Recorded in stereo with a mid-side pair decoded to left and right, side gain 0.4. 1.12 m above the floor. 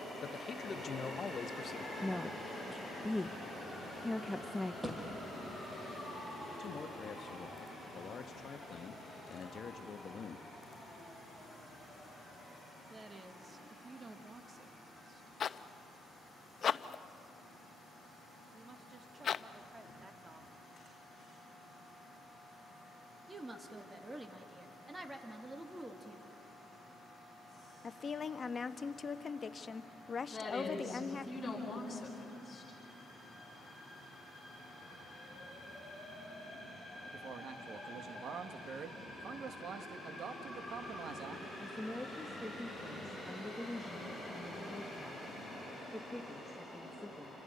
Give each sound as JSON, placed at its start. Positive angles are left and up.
{"t": 0.2, "sound": "a man speaking", "azimuth_deg": 45, "distance_m": 1.0}
{"t": 2.0, "sound": "a woman speaking", "azimuth_deg": 10, "distance_m": 0.7}
{"t": 4.8, "sound": "a thud", "azimuth_deg": -20, "distance_m": 5.0}
{"t": 6.6, "sound": "a man speaking", "azimuth_deg": 55, "distance_m": 1.2}
{"t": 12.9, "sound": "a woman speaking", "azimuth_deg": -40, "distance_m": 1.7}
{"t": 15.4, "sound": "a zipper", "azimuth_deg": 50, "distance_m": 0.7}
{"t": 18.5, "sound": "a woman speaking", "azimuth_deg": -30, "distance_m": 2.5}
{"t": 23.3, "sound": "a woman speaking", "azimuth_deg": -25, "distance_m": 2.0}
{"t": 27.8, "sound": "a woman speaking", "azimuth_deg": 35, "distance_m": 1.1}
{"t": 30.3, "sound": "a woman speaking", "azimuth_deg": 30, "distance_m": 9.5}
{"t": 37.1, "sound": "a man speaking", "azimuth_deg": -65, "distance_m": 1.6}
{"t": 41.6, "sound": "a woman speaking", "azimuth_deg": 5, "distance_m": 1.9}